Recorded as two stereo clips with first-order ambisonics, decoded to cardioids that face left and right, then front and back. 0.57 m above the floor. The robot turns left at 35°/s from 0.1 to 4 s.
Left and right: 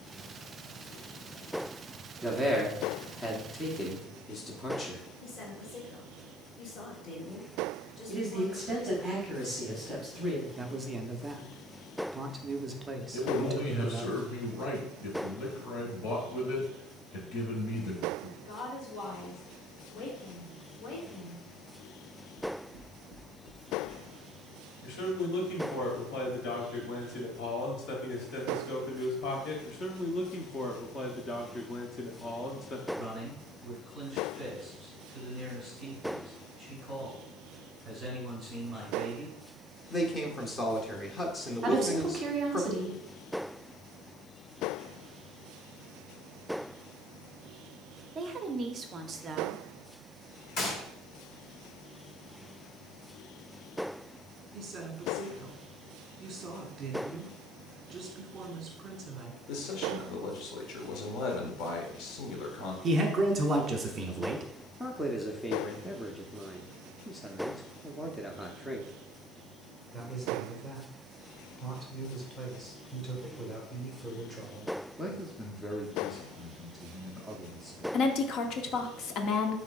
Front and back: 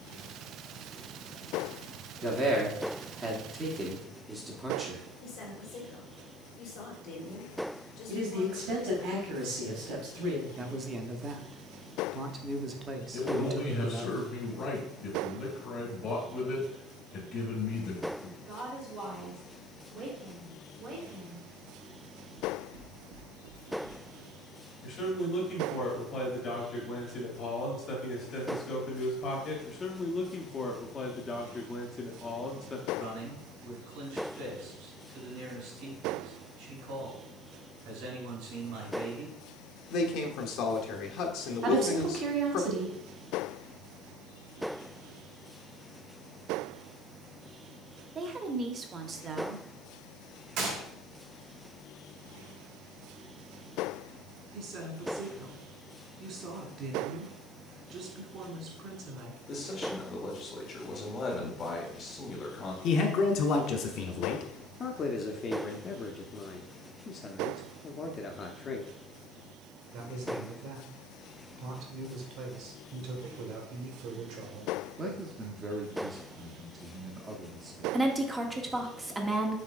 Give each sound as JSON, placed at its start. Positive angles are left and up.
{"t": 2.2, "sound": "a man speaking", "azimuth_deg": -170, "distance_m": 1.1}
{"t": 5.2, "sound": "a woman speaking", "azimuth_deg": 35, "distance_m": 2.5}
{"t": 8.1, "sound": "a man speaking", "azimuth_deg": -170, "distance_m": 3.0}
{"t": 10.6, "sound": "a man speaking", "azimuth_deg": -145, "distance_m": 0.6}
{"t": 13.1, "sound": "a man speaking", "azimuth_deg": 60, "distance_m": 2.0}
{"t": 18.4, "sound": "a woman speaking", "azimuth_deg": 125, "distance_m": 2.5}
{"t": 22.4, "sound": "footsteps", "azimuth_deg": -175, "distance_m": 1.9}
{"t": 24.8, "sound": "a man speaking", "azimuth_deg": 55, "distance_m": 2.5}
{"t": 29.6, "sound": "a man speaking", "azimuth_deg": 50, "distance_m": 0.6}
{"t": 33.0, "sound": "a man speaking", "azimuth_deg": 180, "distance_m": 3.5}
{"t": 39.9, "sound": "a man speaking", "azimuth_deg": 20, "distance_m": 1.1}
{"t": 41.6, "sound": "a woman speaking", "azimuth_deg": -150, "distance_m": 1.5}
{"t": 48.1, "sound": "a woman speaking", "azimuth_deg": -135, "distance_m": 0.7}
{"t": 50.6, "sound": "a gunshot", "azimuth_deg": 145, "distance_m": 3.0}
{"t": 54.5, "sound": "a woman speaking", "azimuth_deg": -145, "distance_m": 1.6}
{"t": 59.5, "sound": "a man speaking", "azimuth_deg": 65, "distance_m": 1.5}
{"t": 62.8, "sound": "a man speaking", "azimuth_deg": -30, "distance_m": 1.0}
{"t": 64.8, "sound": "a man speaking", "azimuth_deg": 10, "distance_m": 0.6}
{"t": 69.9, "sound": "a man speaking", "azimuth_deg": 175, "distance_m": 2.5}
{"t": 75.0, "sound": "a man speaking", "azimuth_deg": 170, "distance_m": 0.7}
{"t": 77.9, "sound": "a woman speaking", "azimuth_deg": 105, "distance_m": 0.8}